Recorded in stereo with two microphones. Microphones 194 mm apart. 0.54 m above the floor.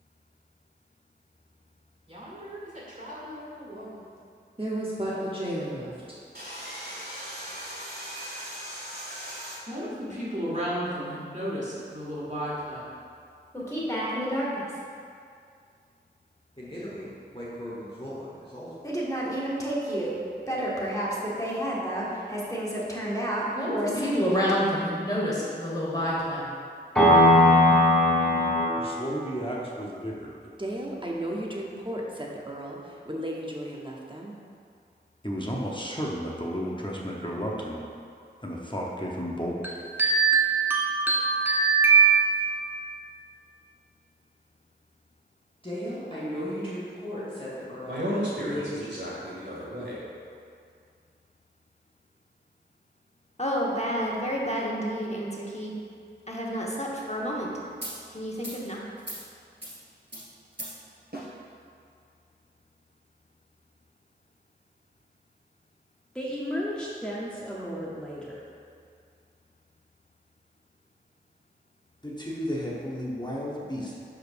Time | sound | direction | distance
2.1 | a woman speaking | 35° right (ahead or behind) | 1.8 m
4.6 | a woman speaking | 30° right (ahead or behind) | 0.8 m
6.3 | sawing | 55° right (ahead or behind) | 1.7 m
9.7 | a woman speaking | 40° right (ahead or behind) | 1.8 m
13.5 | a woman speaking | 15° left (ahead or behind) | 1.9 m
16.6 | a man speaking | 30° left (ahead or behind) | 1.1 m
18.8 | a woman speaking | 15° left (ahead or behind) | 1.2 m
23.6 | a woman speaking | 20° left (ahead or behind) | 1.8 m
26.9 | a piano | 5° left (ahead or behind) | 1.9 m
28.8 | a man speaking | 30° left (ahead or behind) | 1.0 m
30.6 | a woman speaking | 25° right (ahead or behind) | 0.7 m
35.2 | a man speaking | 25° left (ahead or behind) | 0.7 m
39.6 | a chime | 10° right (ahead or behind) | 0.9 m
45.6 | a woman speaking | 30° left (ahead or behind) | 2.5 m
47.9 | a man speaking | 70° right (ahead or behind) | 2.0 m
53.4 | a woman speaking | 35° left (ahead or behind) | 1.0 m
57.8 | a dropped coin | 75° right (ahead or behind) | 1.6 m
61.1 | a snare drum | 60° right (ahead or behind) | 2 m
66.2 | a woman speaking | 5° left (ahead or behind) | 0.7 m
72.0 | a man speaking | 25° left (ahead or behind) | 1.0 m